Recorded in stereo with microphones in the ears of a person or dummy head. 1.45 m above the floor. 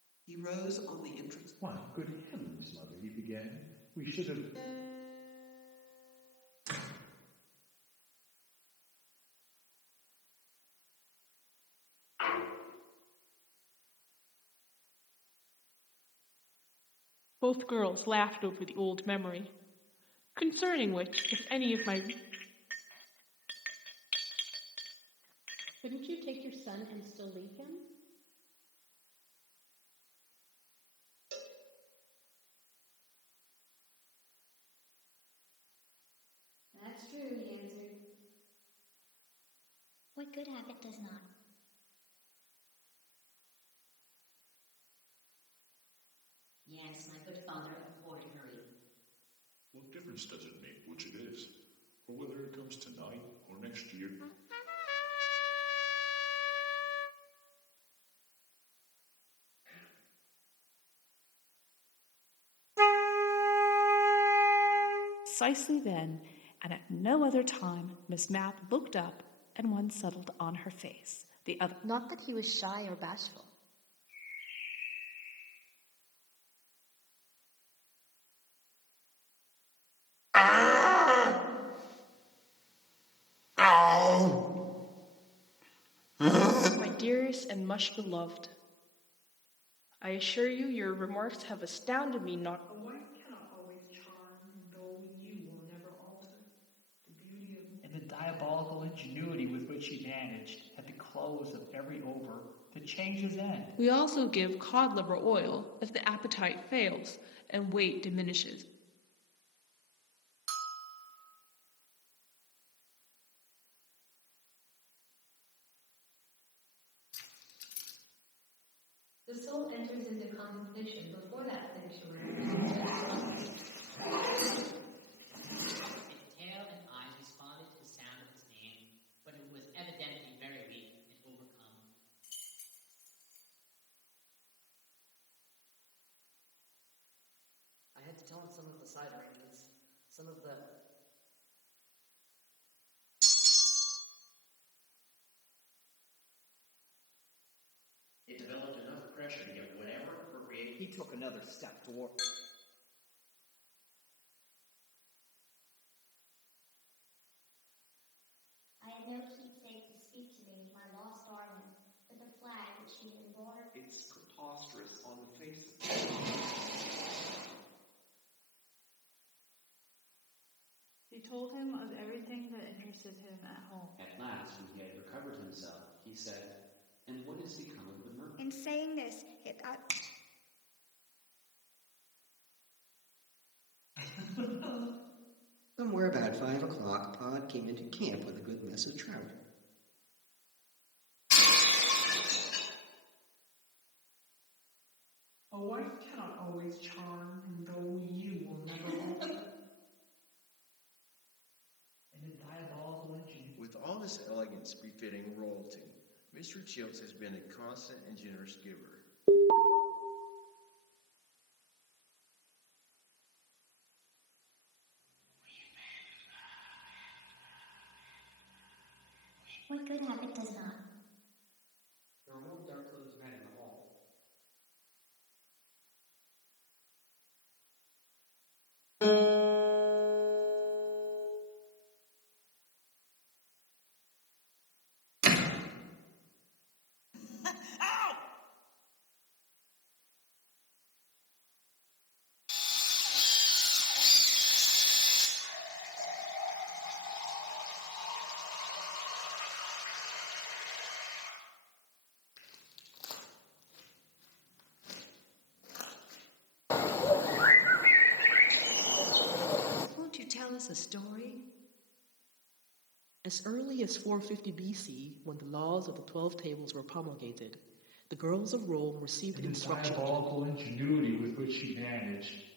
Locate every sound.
0.3 s a woman speaking: 65° left (ahead or behind), 2.5 m
1.6 s a man speaking: 15° right (ahead or behind), 1.6 m
4.5 s a guitar: centre (ahead or behind), 5 m
6.7 s a door slam: 75° right (ahead or behind), 4 m
12.2 s a clunk: 70° left (ahead or behind), 0.8 m
17.4 s a woman speaking: 15° left (ahead or behind), 0.6 m
21.1 s a clink: 5° right (ahead or behind), 0.7 m
25.8 s a woman speaking: 40° right (ahead or behind), 1.1 m
31.3 s a cowbell: 70° right (ahead or behind), 1.9 m
36.7 s a woman speaking: 30° right (ahead or behind), 3.5 m
40.2 s a woman speaking: 30° left (ahead or behind), 1.9 m
46.7 s a woman speaking: 35° right (ahead or behind), 7.5 m
49.7 s a man speaking: 65° right (ahead or behind), 2.5 m
54.2 s a trumpet: 55° left (ahead or behind), 0.6 m
59.6 s whispering: 5° left (ahead or behind), 7.5 m
62.8 s a flute: 20° right (ahead or behind), 0.6 m
65.3 s a woman speaking: 45° left (ahead or behind), 0.5 m
71.8 s a woman speaking: 20° right (ahead or behind), 0.7 m
74.1 s a bird: 45° left (ahead or behind), 5.5 m
80.3 s a shout: 5° left (ahead or behind), 1.2 m
86.8 s a woman speaking: centre (ahead or behind), 1.1 m
92.7 s a woman speaking: 5° left (ahead or behind), 6 m
97.8 s a man speaking: 50° left (ahead or behind), 1.4 m
103.8 s a woman speaking: 50° left (ahead or behind), 0.8 m
110.5 s a bell: 60° right (ahead or behind), 0.9 m
117.1 s keys jangling: 50° left (ahead or behind), 1.4 m
119.3 s a woman speaking: 35° right (ahead or behind), 6.5 m
122.2 s a zipper: 15° right (ahead or behind), 8.5 m
126.1 s a man speaking: 50° right (ahead or behind), 5.5 m
132.2 s keys jangling: 45° left (ahead or behind), 6 m
137.9 s a man speaking: 45° right (ahead or behind), 2.5 m
143.2 s a bell: 60° right (ahead or behind), 3 m
148.3 s a man speaking: 50° left (ahead or behind), 8 m
150.8 s a man speaking: 15° left (ahead or behind), 1.2 m
152.2 s a clink: 65° left (ahead or behind), 2 m
158.8 s a woman speaking: 25° right (ahead or behind), 8 m
163.7 s a woman speaking: 5° left (ahead or behind), 4 m
165.8 s a splash: 60° right (ahead or behind), 5 m
171.1 s a woman speaking: 15° left (ahead or behind), 1.1 m
174.0 s a man speaking: 35° right (ahead or behind), 2.5 m
178.4 s a woman speaking: 60° left (ahead or behind), 1.0 m
179.9 s a finger snap: 25° right (ahead or behind), 1.2 m
184.0 s a giggle: 15° left (ahead or behind), 5.5 m
185.8 s a man speaking: 70° right (ahead or behind), 1.7 m
191.3 s breaking glass: 65° left (ahead or behind), 6 m
195.5 s a woman speaking: 30° right (ahead or behind), 8.5 m
198.7 s laughter: 30° right (ahead or behind), 7 m
202.1 s a man speaking: 5° left (ahead or behind), 7.5 m
203.6 s a man speaking: 60° left (ahead or behind), 1.7 m
209.3 s an alarm: 35° right (ahead or behind), 1.0 m
215.0 s whispering: 60° right (ahead or behind), 7 m
219.7 s a woman speaking: 40° right (ahead or behind), 2.5 m
222.3 s a man speaking: 30° right (ahead or behind), 6.5 m
229.0 s a guitar: 15° left (ahead or behind), 5 m
235.2 s a door slam: 50° right (ahead or behind), 2.5 m
237.1 s laughter: 75° left (ahead or behind), 1.1 m
242.5 s a drill: 25° left (ahead or behind), 2 m
245.4 s a running tap: 20° left (ahead or behind), 7.5 m
252.4 s footsteps: 20° left (ahead or behind), 3 m; by 256.2 s 55° left (ahead or behind), 4 m
256.7 s a bird: 15° left (ahead or behind), 0.5 m
260.0 s a woman speaking: 65° left (ahead or behind), 1.2 m
263.2 s a woman speaking: 50° right (ahead or behind), 0.7 m
269.3 s a man speaking: 35° right (ahead or behind), 8 m